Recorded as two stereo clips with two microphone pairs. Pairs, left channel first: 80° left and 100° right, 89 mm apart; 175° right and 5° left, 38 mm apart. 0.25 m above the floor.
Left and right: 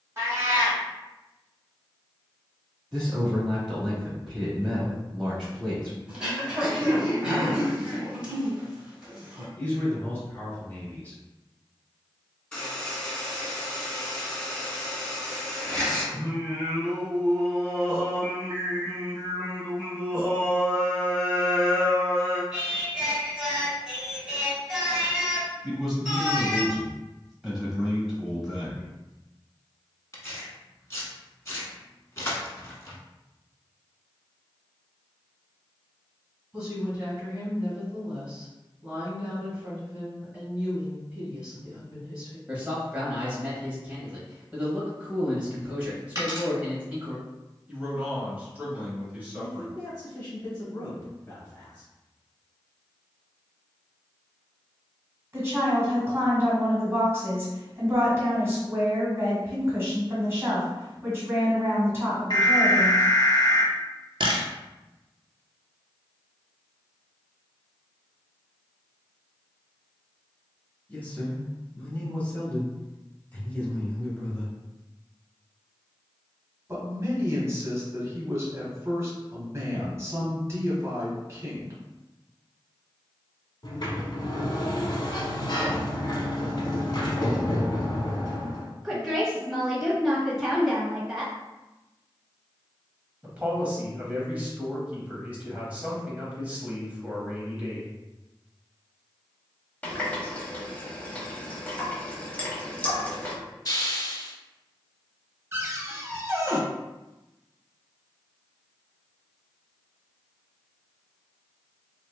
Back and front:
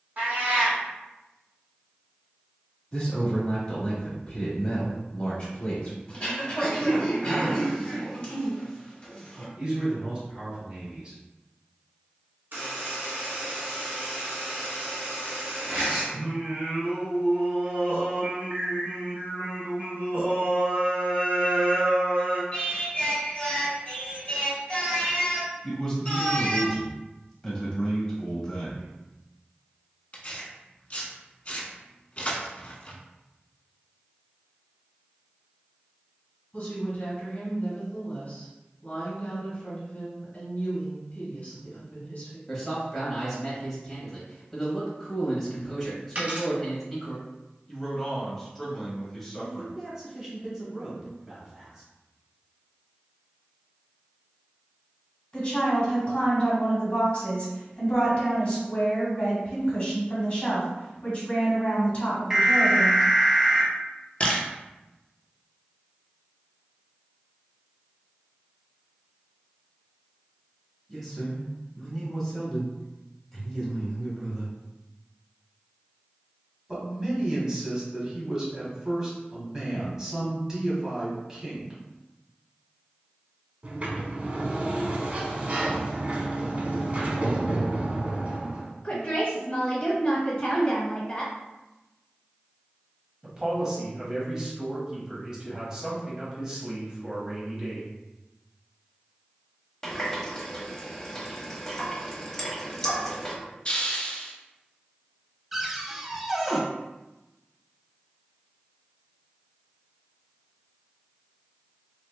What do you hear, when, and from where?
0.2 s a cat meowing: 40° right, 1.5 m
2.9 s a man speaking: 160° right, 1.2 m
6.1 s throat clearing: 160° right, 1.4 m
9.6 s a man speaking: 25° left, 1.5 m
12.5 s a buzzer: 5° left, 1.6 m
16.1 s singing: 20° right, 1.9 m
22.5 s singing: 165° right, 1.6 m
25.6 s a man speaking: 175° right, 1.4 m
30.1 s tearing paper: 130° left, 0.7 m
36.5 s a woman speaking: 160° right, 1.8 m
42.5 s a man speaking: 100° right, 0.9 m
46.1 s a dropped coin: 45° right, 1.4 m
47.7 s a man speaking: 115° right, 1.1 m
49.3 s a man speaking: 65° left, 1.1 m
55.3 s a woman speaking: 145° right, 1.5 m
62.3 s an alarm: 70° left, 0.9 m
64.2 s a camera shutter: 115° right, 0.7 m
70.9 s a man speaking: 90° left, 1.3 m
76.7 s a man speaking: 65° right, 1.2 m
83.6 s a sliding door: 45° left, 0.6 m
88.8 s a woman speaking: straight behind, 1.0 m
93.2 s a man speaking: 45° right, 1.0 m
99.8 s a running tap: 120° left, 0.7 m
103.7 s a hiss: 120° left, 0.5 m
105.5 s a cupboard door: 70° right, 0.5 m